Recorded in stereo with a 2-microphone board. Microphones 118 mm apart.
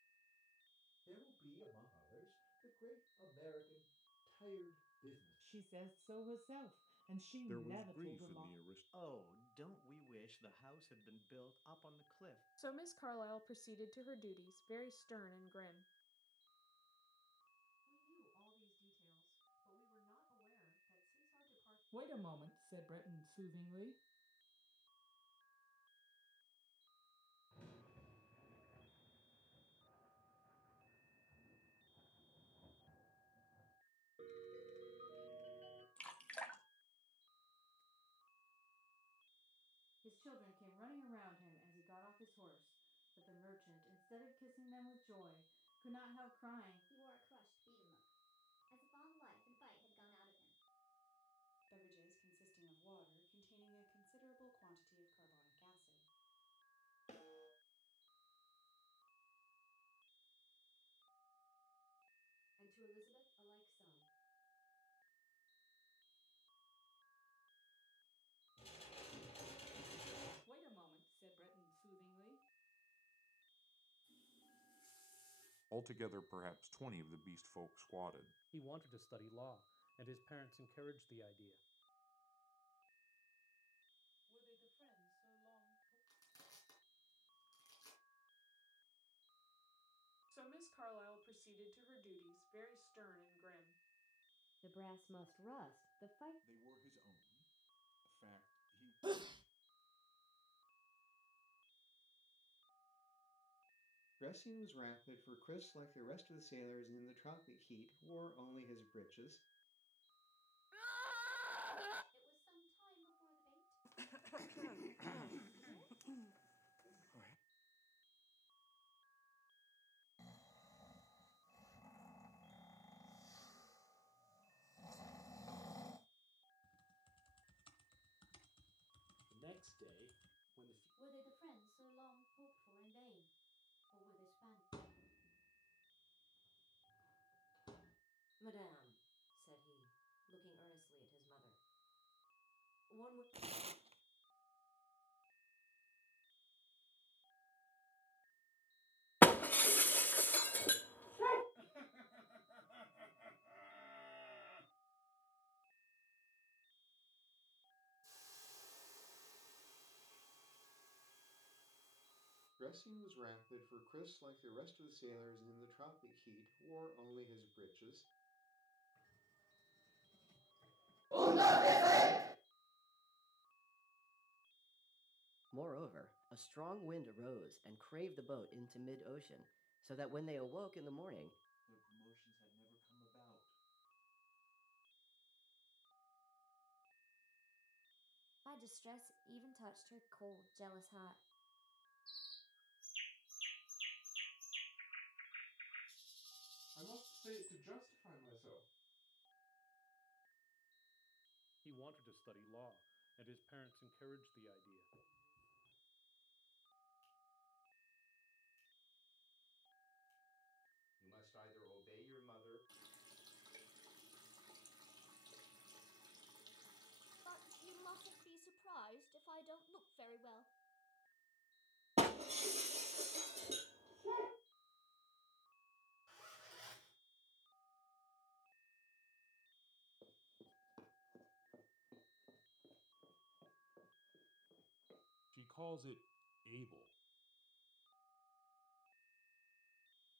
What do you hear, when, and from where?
1.1 s a man speaking: 25° left (ahead or behind), 5 m; by 5.4 s 55° left (ahead or behind), 3 m
5.4 s a woman speaking: 70° right (ahead or behind), 1.2 m
7.5 s a man speaking: 20° left (ahead or behind), 0.8 m
8.9 s a man speaking: 5° left (ahead or behind), 1.5 m
12.6 s a woman speaking: 35° left (ahead or behind), 1.1 m
17.9 s a woman speaking: 35° left (ahead or behind), 10 m
21.9 s a man speaking: 40° right (ahead or behind), 1.6 m
27.5 s a crack: 10° left (ahead or behind), 3.5 m
34.2 s a piano: 80° right, 2.5 m
36.0 s dripping: 10° left (ahead or behind), 1.7 m
40.0 s a woman speaking: 15° right (ahead or behind), 3 m
46.9 s a woman speaking: 20° left (ahead or behind), 3.5 m
51.7 s a woman speaking: 60° left (ahead or behind), 4 m
57.1 s a snare drum: 80° left, 3.5 m
62.6 s a woman speaking: 30° left (ahead or behind), 6.5 m
68.6 s dishes clattering: 55° left (ahead or behind), 4.5 m
70.5 s a man speaking: 5° left (ahead or behind), 3.5 m
74.0 s a running tap: 40° left (ahead or behind), 8.5 m
75.7 s a man speaking: 25° right (ahead or behind), 0.6 m
78.5 s a man speaking: 25° left (ahead or behind), 0.8 m
84.3 s a woman speaking: 5° left (ahead or behind), 8.5 m
86.1 s crushing: 35° left (ahead or behind), 4.5 m
90.3 s a woman speaking: 5° right (ahead or behind), 5 m
94.6 s a woman speaking: 15° left (ahead or behind), 1.1 m
96.4 s a man speaking: 65° right (ahead or behind), 1.8 m
99.0 s a sneeze: 40° right (ahead or behind), 0.6 m
104.2 s a man speaking: 70° left (ahead or behind), 1.8 m
110.7 s crying: 15° right (ahead or behind), 0.6 m
112.1 s a woman speaking: 25° left (ahead or behind), 9 m
113.8 s throat clearing: 20° left (ahead or behind), 0.6 m
120.2 s snoring: 30° left (ahead or behind), 0.6 m
126.6 s typing on a keyboard: 50° left (ahead or behind), 1.2 m
129.3 s a man speaking: 40° right (ahead or behind), 2.5 m
131.0 s a woman speaking: 25° left (ahead or behind), 8 m
134.7 s a thud: 40° left (ahead or behind), 1.8 m
138.4 s a woman speaking: 40° left (ahead or behind), 3 m
143.3 s tearing paper: 60° right (ahead or behind), 0.6 m
149.2 s breaking glass: 15° left (ahead or behind), 0.7 m
151.6 s laughter: 10° left (ahead or behind), 9.5 m
158.0 s a hiss: 30° right (ahead or behind), 1.9 m
162.6 s a man speaking: 45° right (ahead or behind), 2.5 m
168.9 s writing: 35° left (ahead or behind), 9.5 m
171.1 s a shout: 30° right (ahead or behind), 0.7 m
175.5 s a man speaking: 10° right (ahead or behind), 1.1 m
181.7 s a man speaking: 30° left (ahead or behind), 9 m
188.4 s a woman speaking: 35° right (ahead or behind), 1.6 m
192.1 s a bird: 45° left (ahead or behind), 3 m
196.8 s a man speaking: 5° left (ahead or behind), 6 m
201.7 s a man speaking: 15° left (ahead or behind), 1.0 m
204.9 s a finger snap: 25° left (ahead or behind), 6 m
211.0 s a man speaking: 30° left (ahead or behind), 5.5 m
212.7 s a running tap: 35° right (ahead or behind), 1.6 m
217.2 s a woman speaking: 50° left (ahead or behind), 1.2 m
222.0 s breaking glass: 70° right (ahead or behind), 3 m
226.1 s a zipper: 5° left (ahead or behind), 8.5 m
230.0 s running footsteps: 55° right (ahead or behind), 1.8 m; by 235.0 s 10° left (ahead or behind), 6.5 m
235.3 s a man speaking: 45° right (ahead or behind), 0.8 m